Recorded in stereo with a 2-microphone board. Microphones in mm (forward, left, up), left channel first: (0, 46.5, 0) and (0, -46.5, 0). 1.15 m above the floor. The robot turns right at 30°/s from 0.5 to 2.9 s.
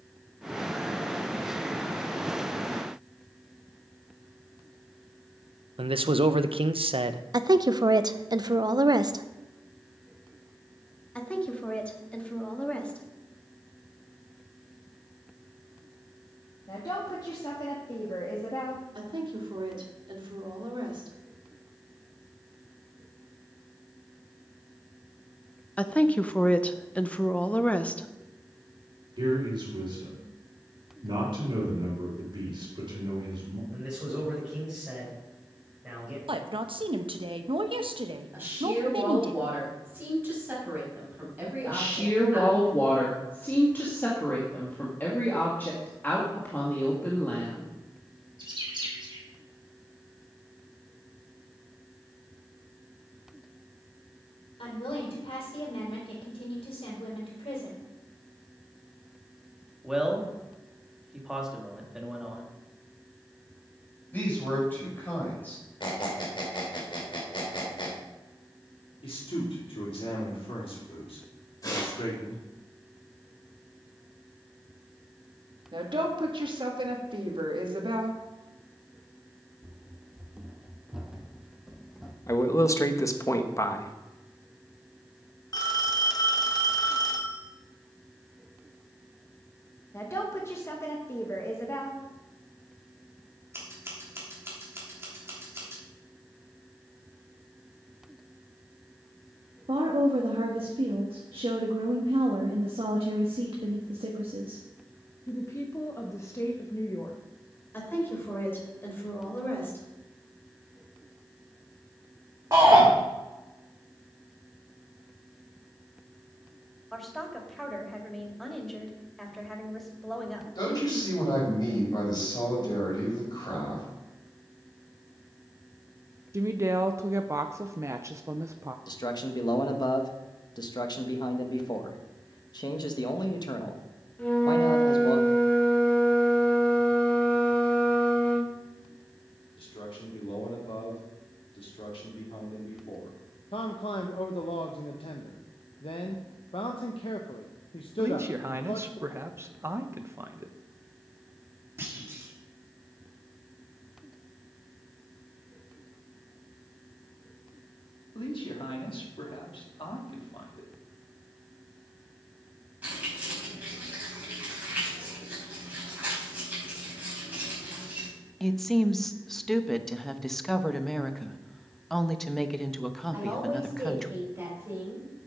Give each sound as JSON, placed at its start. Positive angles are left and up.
{"t": 5.8, "sound": "a man speaking", "side_deg": -75, "distance_m": 0.6}
{"t": 7.3, "sound": "a woman speaking", "side_deg": -45, "distance_m": 0.6}
{"t": 11.2, "sound": "a woman speaking", "side_deg": 15, "distance_m": 1.7}
{"t": 16.7, "sound": "a woman speaking", "side_deg": 45, "distance_m": 1.8}
{"t": 18.9, "sound": "a woman speaking", "side_deg": -60, "distance_m": 2.5}
{"t": 25.8, "sound": "a woman speaking", "side_deg": 15, "distance_m": 0.7}
{"t": 29.2, "sound": "a man speaking", "side_deg": -55, "distance_m": 4.0}
{"t": 33.7, "sound": "a man speaking", "side_deg": -10, "distance_m": 5.0}
{"t": 36.3, "sound": "a woman speaking", "side_deg": -70, "distance_m": 1.1}
{"t": 38.3, "sound": "a woman speaking", "side_deg": -20, "distance_m": 6.0}
{"t": 41.6, "sound": "a woman speaking", "side_deg": 20, "distance_m": 1.8}
{"t": 48.4, "sound": "a bird", "side_deg": -55, "distance_m": 3.5}
{"t": 54.6, "sound": "a woman speaking", "side_deg": 80, "distance_m": 4.0}
{"t": 59.8, "sound": "a man speaking", "side_deg": -5, "distance_m": 2.0}
{"t": 64.1, "sound": "a man speaking", "side_deg": 20, "distance_m": 6.0}
{"t": 65.8, "sound": "a squeak", "side_deg": 60, "distance_m": 3.0}
{"t": 69.0, "sound": "a man speaking", "side_deg": 80, "distance_m": 4.0}
{"t": 71.6, "sound": "tearing paper", "side_deg": 40, "distance_m": 4.5}
{"t": 75.7, "sound": "a woman speaking", "side_deg": -60, "distance_m": 2.0}
{"t": 79.6, "sound": "running footsteps", "side_deg": -15, "distance_m": 1.2}
{"t": 82.3, "sound": "a man speaking", "side_deg": 35, "distance_m": 1.1}
{"t": 85.5, "sound": "a phone ringing", "side_deg": 40, "distance_m": 1.5}
{"t": 89.9, "sound": "a woman speaking", "side_deg": 30, "distance_m": 1.5}
{"t": 93.5, "sound": "scissors", "side_deg": -25, "distance_m": 3.0}
{"t": 99.7, "sound": "a woman speaking", "side_deg": -75, "distance_m": 1.6}
{"t": 105.3, "sound": "a woman speaking", "side_deg": 30, "distance_m": 1.1}
{"t": 107.7, "sound": "a woman speaking", "side_deg": 25, "distance_m": 4.0}
{"t": 112.5, "sound": "a shout", "side_deg": -30, "distance_m": 4.0}
{"t": 116.9, "sound": "a woman speaking", "side_deg": 0, "distance_m": 2.5}
{"t": 120.5, "sound": "a man speaking", "side_deg": 45, "distance_m": 6.0}
{"t": 126.3, "sound": "a woman speaking", "side_deg": -30, "distance_m": 0.6}
{"t": 128.9, "sound": "a man speaking", "side_deg": 50, "distance_m": 1.3}
{"t": 134.2, "sound": "a flute", "side_deg": 15, "distance_m": 1.4}
{"t": 139.6, "sound": "a man speaking", "side_deg": 75, "distance_m": 2.5}
{"t": 143.5, "sound": "a man speaking", "side_deg": 75, "distance_m": 0.9}
{"t": 148.0, "sound": "a man speaking", "side_deg": -30, "distance_m": 0.8}
{"t": 151.8, "sound": "a clunk", "side_deg": -25, "distance_m": 2.0}
{"t": 158.2, "sound": "a man speaking", "side_deg": 70, "distance_m": 2.5}
{"t": 162.8, "sound": "keys jangling", "side_deg": -15, "distance_m": 5.0}
{"t": 168.4, "sound": "a woman speaking", "side_deg": 5, "distance_m": 0.9}
{"t": 173.1, "sound": "a woman speaking", "side_deg": -25, "distance_m": 6.0}